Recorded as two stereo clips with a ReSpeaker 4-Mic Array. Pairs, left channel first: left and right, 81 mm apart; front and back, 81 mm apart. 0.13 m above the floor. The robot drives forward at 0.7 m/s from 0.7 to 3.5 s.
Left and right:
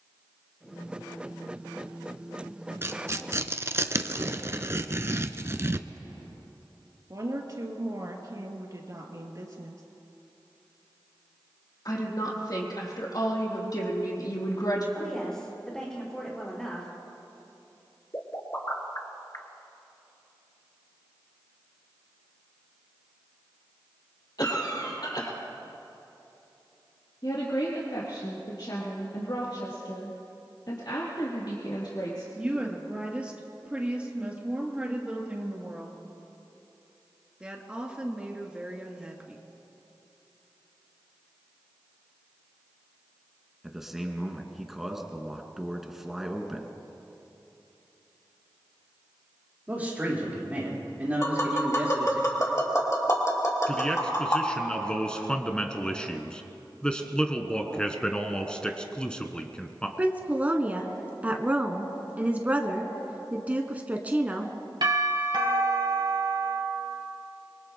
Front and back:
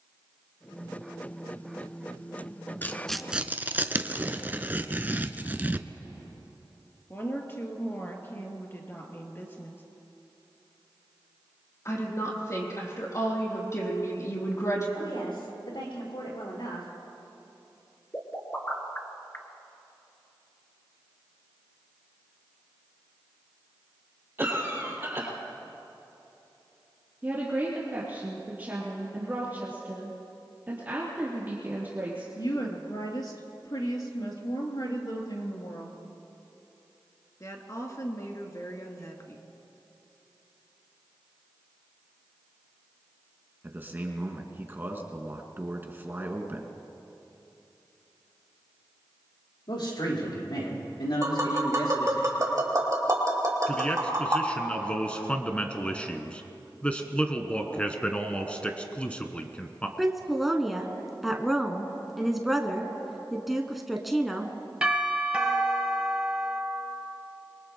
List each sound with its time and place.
2.8 s tearing paper: 50° right, 0.6 m; by 6.0 s 125° right, 0.6 m
7.1 s a woman speaking: 55° right, 2.5 m
11.8 s a woman speaking: 50° left, 4 m
14.9 s a woman speaking: 5° left, 5 m
18.1 s a pop: 55° left, 1.5 m
24.4 s a cough: 120° left, 4 m
27.2 s a woman speaking: 115° left, 3 m
32.4 s a woman speaking: 20° right, 2.5 m
37.4 s a woman speaking: 20° right, 2.0 m
43.6 s a man speaking: 170° right, 1.5 m
49.7 s a man speaking: 20° right, 4.5 m
51.2 s tapping: 135° left, 2.5 m
53.7 s a man speaking: 40° left, 1.1 m
60.0 s a woman speaking: 95° right, 1.0 m
64.8 s a doorbell: 100° right, 4 m